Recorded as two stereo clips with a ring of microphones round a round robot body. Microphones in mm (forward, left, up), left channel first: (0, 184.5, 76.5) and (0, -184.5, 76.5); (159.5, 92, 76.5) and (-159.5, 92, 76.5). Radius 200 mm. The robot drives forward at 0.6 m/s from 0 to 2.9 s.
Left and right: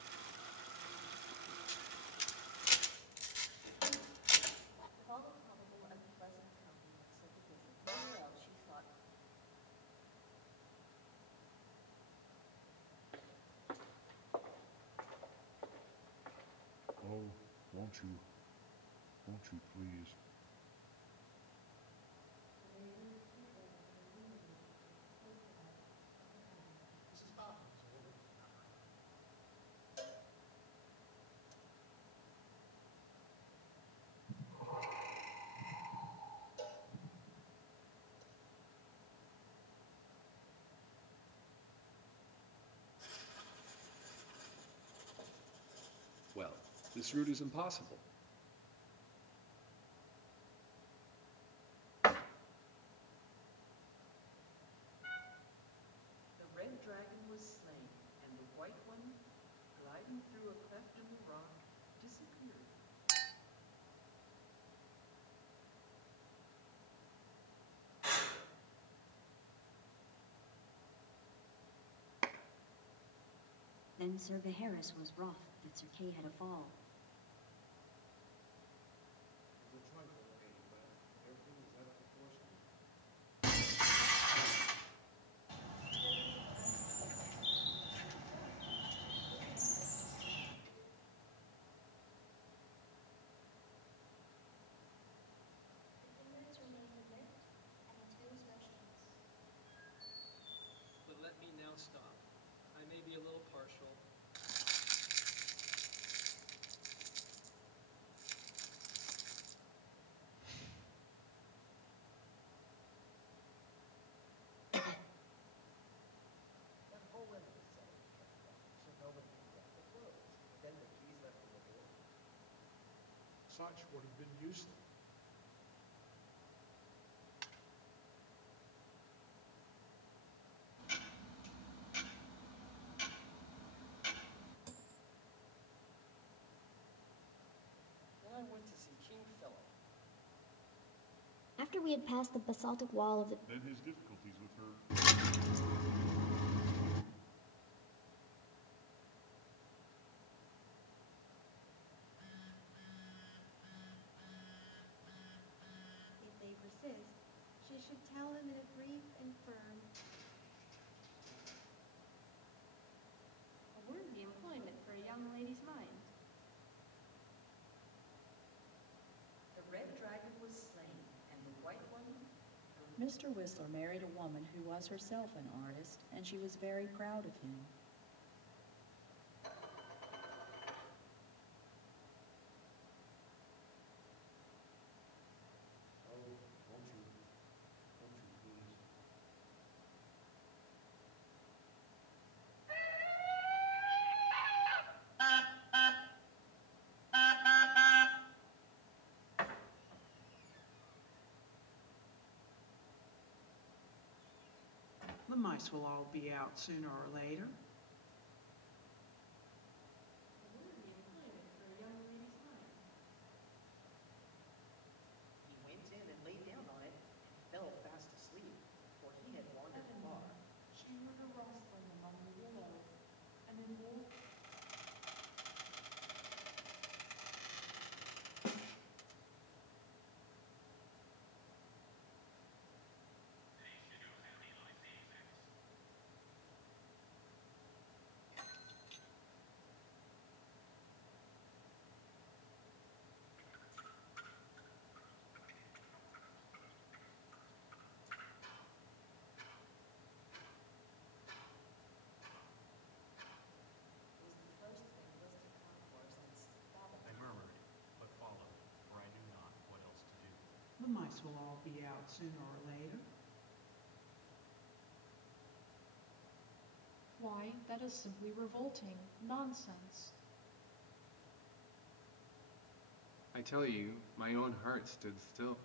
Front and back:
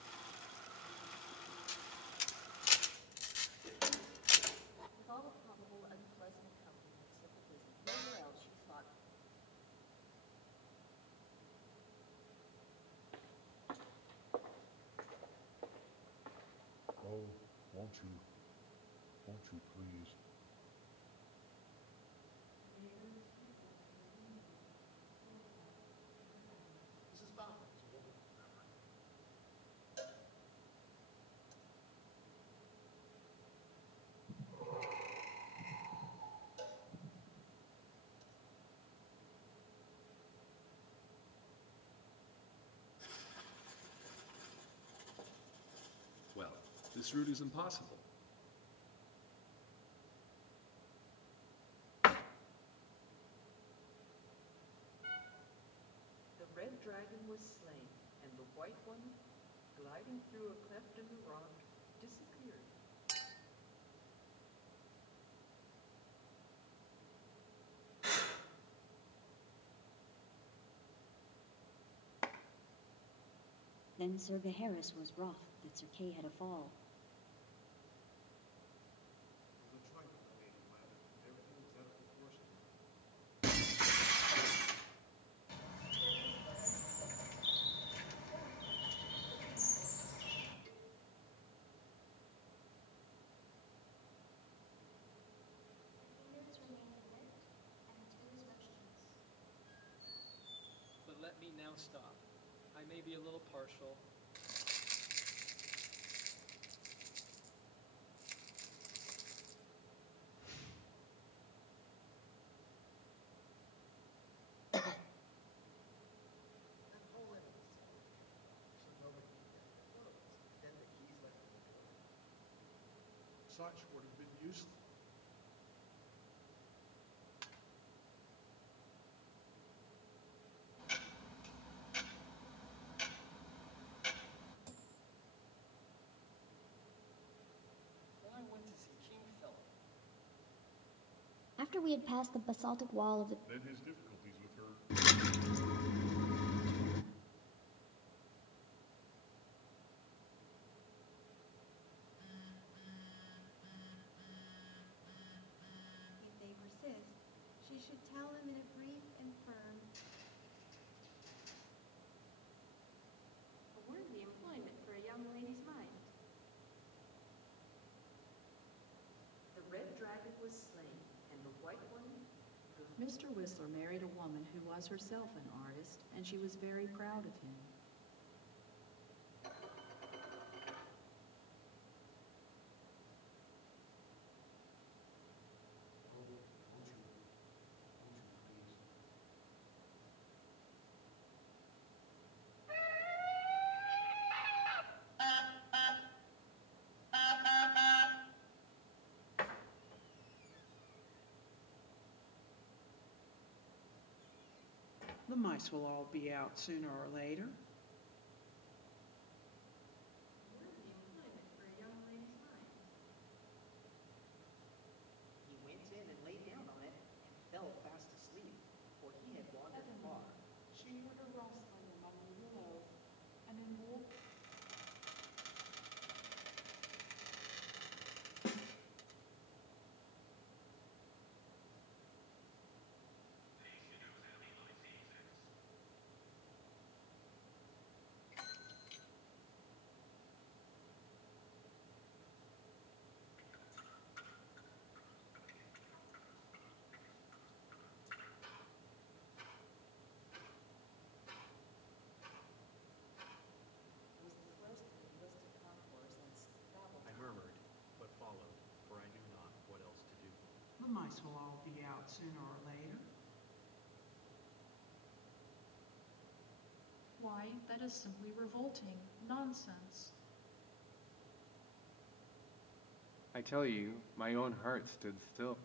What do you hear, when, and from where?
1.7 s a camera shutter: 30° left, 1.8 m; by 4.6 s 45° left, 1.2 m
3.6 s keys jangling: 90° left, 1.3 m
5.0 s a woman speaking: 75° left, 4 m
7.9 s a cupboard door: 170° left, 0.5 m
13.1 s footsteps: 165° right, 1.3 m; by 16.9 s 105° left, 4.5 m
17.0 s a man speaking: 125° right, 0.9 m
22.6 s a woman speaking: 45° left, 9.5 m
27.1 s a man speaking: 85° left, 7.5 m
30.0 s a cowbell: 140° left, 2.5 m
34.3 s breathing: 120° left, 3 m
36.6 s a cowbell: 135° left, 5.5 m
43.0 s writing: 85° left, 5.5 m
46.4 s a man speaking: straight ahead, 1.2 m
52.0 s a door slam: 10° left, 0.5 m
55.0 s a trumpet: 110° left, 2 m
56.4 s a woman speaking: 85° left, 3 m
63.1 s a clink: 115° right, 0.5 m
68.0 s breathing: 120° left, 3.5 m
72.2 s a clap: 70° right, 0.8 m
74.0 s a woman speaking: 70° left, 1.0 m
79.6 s a man speaking: 35° left, 3 m
83.4 s breaking glass: 120° left, 2.5 m
85.5 s a bird: 60° left, 2.5 m
90.7 s a cowbell: 160° left, 3.5 m
96.0 s a woman speaking: 135° left, 6 m
99.7 s a squeak: 70° left, 8.5 m
101.1 s a man speaking: 95° left, 1.6 m
104.3 s crumpling: 130° right, 0.8 m
110.4 s a whoosh: 80° left, 7.5 m
114.7 s a cough: 75° left, 1.0 m
116.9 s a man speaking: 50° left, 2.5 m
123.5 s a man speaking: 145° left, 1.5 m
127.4 s a ringtone: 150° right, 1.5 m
130.8 s ticking: 85° left, 2.5 m
134.7 s a dropped coin: 145° right, 1.8 m
138.2 s a man speaking: 175° left, 2.5 m
141.6 s a woman speaking: 130° left, 0.7 m
143.5 s a man speaking: 150° right, 1.2 m
144.9 s a splash: 60° left, 0.7 m
151.9 s a phone buzzing: 105° left, 4 m
156.2 s a woman speaking: 35° left, 1.3 m
159.9 s a cupboard door: 50° left, 5 m
163.8 s a woman speaking: 170° right, 2 m
169.5 s a woman speaking: 80° left, 7.5 m
173.0 s a woman speaking: 160° right, 1.2 m
179.4 s dishes clattering: 115° left, 8.5 m
186.1 s a man speaking: 50° left, 7.5 m
192.7 s a scream: 155° left, 3.5 m
195.2 s a car horn: 175° left, 2 m
199.4 s a door slam: 65° left, 1.7 m
205.3 s a woman speaking: 60° left, 1.0 m
210.4 s a woman speaking: 40° left, 8 m
215.3 s a man speaking: 145° left, 3.5 m
219.7 s a woman speaking: 70° left, 5 m
224.1 s a squeak: 130° left, 2.5 m
228.4 s a snare drum: 55° left, 1.3 m
233.6 s whispering: 125° left, 8.5 m
238.3 s a bell: 15° left, 1.0 m
243.4 s a running tap: 50° left, 6.5 m
248.4 s ticking: 120° left, 9.5 m
254.2 s a woman speaking: 100° left, 8 m
257.1 s a man speaking: 95° left, 2.5 m
260.8 s a woman speaking: 35° left, 4 m
267.2 s a woman speaking: 25° left, 1.5 m
273.3 s a man speaking: 80° left, 0.8 m